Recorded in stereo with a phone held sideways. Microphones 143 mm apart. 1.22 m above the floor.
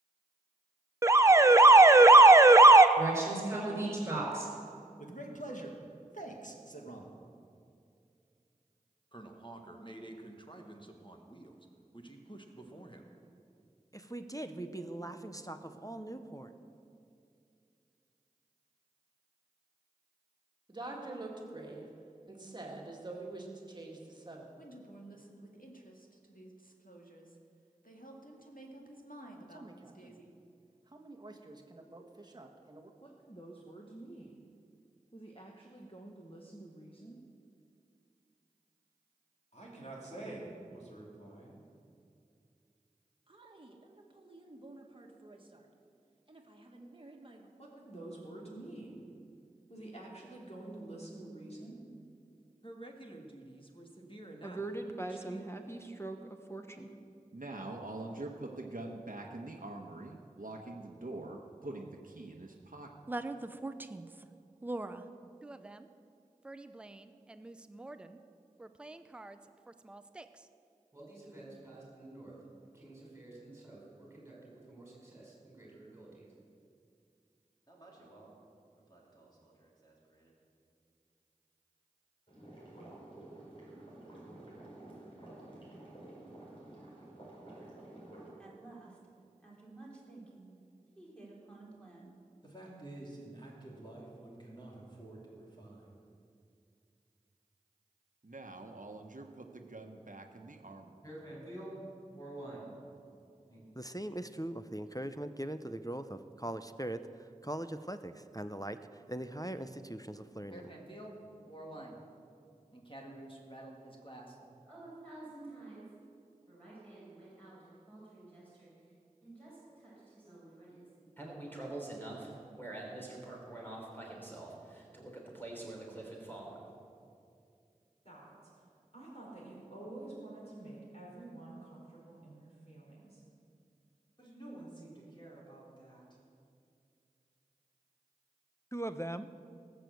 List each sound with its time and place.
1.0 s an alarm: 20° right (ahead or behind), 0.5 m
3.0 s a woman speaking: 15° right (ahead or behind), 4.5 m
5.0 s a man speaking: 65° left (ahead or behind), 1.8 m
9.1 s a man speaking: 35° left (ahead or behind), 1.4 m
13.9 s a woman speaking: 25° left (ahead or behind), 0.7 m
20.7 s a woman speaking: 35° right (ahead or behind), 2.0 m
24.6 s a woman speaking: 85° left, 1.9 m
29.4 s a man speaking: 30° right (ahead or behind), 1.5 m
33.0 s a woman speaking: 40° left (ahead or behind), 1.1 m
39.5 s a man speaking: 55° left (ahead or behind), 3.5 m
43.3 s a woman speaking: 35° right (ahead or behind), 1.7 m
47.6 s a woman speaking: 50° left (ahead or behind), 3 m
52.6 s a woman speaking: 35° left (ahead or behind), 1.5 m
54.4 s a woman speaking: 15° left (ahead or behind), 1.1 m
57.3 s a man speaking: 75° right (ahead or behind), 1.0 m
63.1 s a woman speaking: 15° right (ahead or behind), 0.6 m
65.4 s a woman speaking: 10° right (ahead or behind), 0.5 m
70.9 s a man speaking: 15° right (ahead or behind), 5 m
77.7 s a man speaking: 30° left (ahead or behind), 3.5 m
82.3 s boiling: 40° left (ahead or behind), 5 m
88.4 s a woman speaking: 10° left (ahead or behind), 3.5 m
92.4 s a man speaking: 35° left (ahead or behind), 3 m
98.2 s a man speaking: 70° right (ahead or behind), 1.2 m
101.0 s a man speaking: 25° left (ahead or behind), 6.5 m
103.8 s a man speaking: 25° left (ahead or behind), 0.5 m
110.5 s a man speaking: 40° left (ahead or behind), 2 m
114.7 s a woman speaking: 10° left (ahead or behind), 5.5 m
121.2 s a man speaking: 15° left (ahead or behind), 3.5 m
128.1 s a woman speaking: 50° left (ahead or behind), 5 m
134.2 s a woman speaking: 35° left (ahead or behind), 4 m
138.7 s a woman speaking: 20° left (ahead or behind), 0.5 m